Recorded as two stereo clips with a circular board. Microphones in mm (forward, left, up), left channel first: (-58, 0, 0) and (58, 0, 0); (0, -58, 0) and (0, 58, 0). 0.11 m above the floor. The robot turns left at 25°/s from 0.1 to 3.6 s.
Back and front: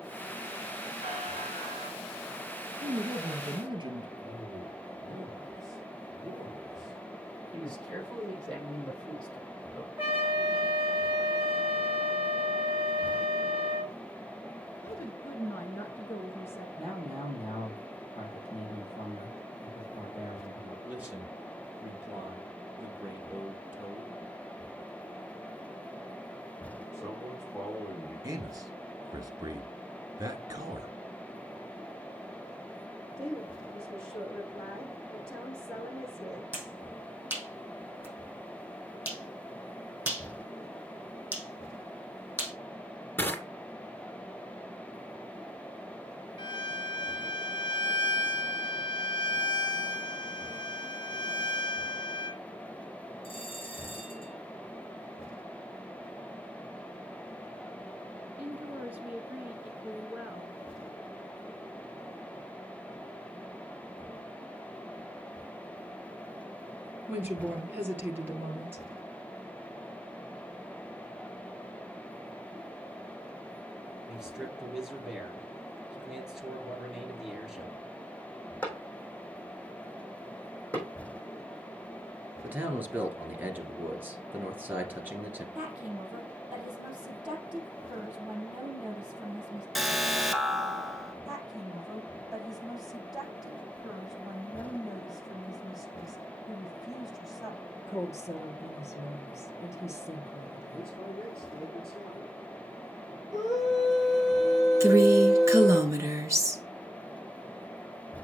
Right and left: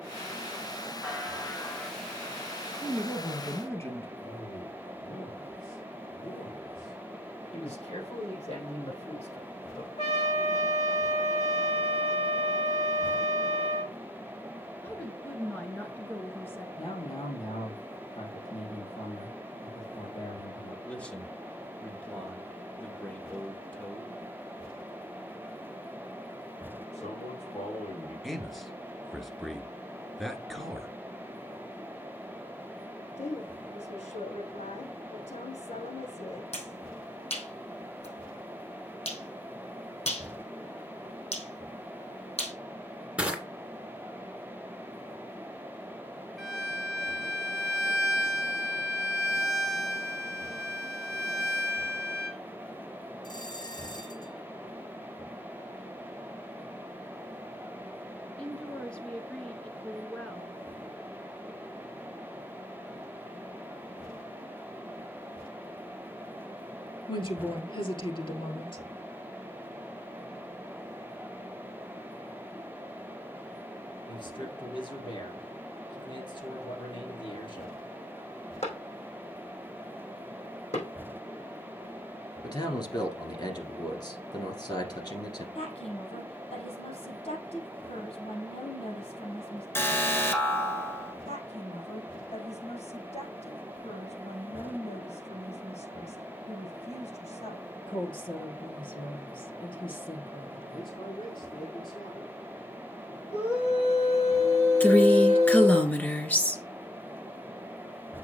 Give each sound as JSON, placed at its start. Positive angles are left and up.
{"t": 1.0, "sound": "a buzzer", "azimuth_deg": 0, "distance_m": 2.5}
{"t": 2.8, "sound": "a man speaking", "azimuth_deg": -10, "distance_m": 1.6}
{"t": 4.2, "sound": "a man speaking", "azimuth_deg": -90, "distance_m": 3.0}
{"t": 7.5, "sound": "a man speaking", "azimuth_deg": -100, "distance_m": 5.0}
{"t": 10.0, "sound": "a trumpet", "azimuth_deg": -70, "distance_m": 3.0}
{"t": 14.8, "sound": "a woman speaking", "azimuth_deg": -140, "distance_m": 1.2}
{"t": 16.8, "sound": "a man speaking", "azimuth_deg": -95, "distance_m": 2.5}
{"t": 20.8, "sound": "a man speaking", "azimuth_deg": -40, "distance_m": 1.7}
{"t": 26.9, "sound": "a man speaking", "azimuth_deg": -105, "distance_m": 4.5}
{"t": 28.2, "sound": "a man speaking", "azimuth_deg": 0, "distance_m": 1.2}
{"t": 33.2, "sound": "a woman speaking", "azimuth_deg": -100, "distance_m": 5.5}
{"t": 36.5, "sound": "a finger snap", "azimuth_deg": -75, "distance_m": 4.0}
{"t": 43.2, "sound": "crushing", "azimuth_deg": 150, "distance_m": 1.7}
{"t": 46.4, "sound": "a violin", "azimuth_deg": 175, "distance_m": 2.0}
{"t": 53.2, "sound": "a bell", "azimuth_deg": -140, "distance_m": 1.7}
{"t": 58.4, "sound": "a woman speaking", "azimuth_deg": -30, "distance_m": 1.1}
{"t": 67.1, "sound": "a woman speaking", "azimuth_deg": -70, "distance_m": 1.7}
{"t": 74.1, "sound": "a man speaking", "azimuth_deg": -80, "distance_m": 2.0}
{"t": 78.6, "sound": "a clap", "azimuth_deg": -105, "distance_m": 3.5}
{"t": 82.4, "sound": "a man speaking", "azimuth_deg": -65, "distance_m": 1.6}
{"t": 85.5, "sound": "a woman speaking", "azimuth_deg": -75, "distance_m": 3.5}
{"t": 89.8, "sound": "an alarm", "azimuth_deg": -85, "distance_m": 0.9}
{"t": 91.2, "sound": "a woman speaking", "azimuth_deg": -85, "distance_m": 5.5}
{"t": 97.9, "sound": "a woman speaking", "azimuth_deg": -120, "distance_m": 2.0}
{"t": 100.7, "sound": "a man speaking", "azimuth_deg": -120, "distance_m": 2.5}
{"t": 103.3, "sound": "a scream", "azimuth_deg": -85, "distance_m": 2.5}
{"t": 104.8, "sound": "a woman speaking", "azimuth_deg": -30, "distance_m": 1.3}